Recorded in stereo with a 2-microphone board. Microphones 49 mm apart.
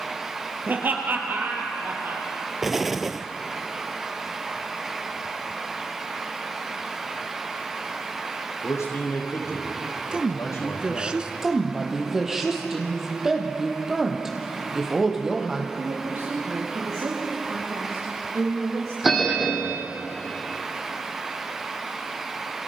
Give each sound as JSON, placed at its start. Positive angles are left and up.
{"t": 0.7, "sound": "laughter", "side_deg": -35, "distance_m": 3.0}
{"t": 2.6, "sound": "an explosion", "side_deg": -5, "distance_m": 0.8}
{"t": 8.6, "sound": "a man speaking", "side_deg": 70, "distance_m": 4.5}
{"t": 10.1, "sound": "a woman speaking", "side_deg": -20, "distance_m": 1.2}
{"t": 11.4, "sound": "a woman speaking", "side_deg": -10, "distance_m": 3.5}
{"t": 15.8, "sound": "a woman speaking", "side_deg": -80, "distance_m": 6.5}
{"t": 19.0, "sound": "a bell", "side_deg": -5, "distance_m": 4.5}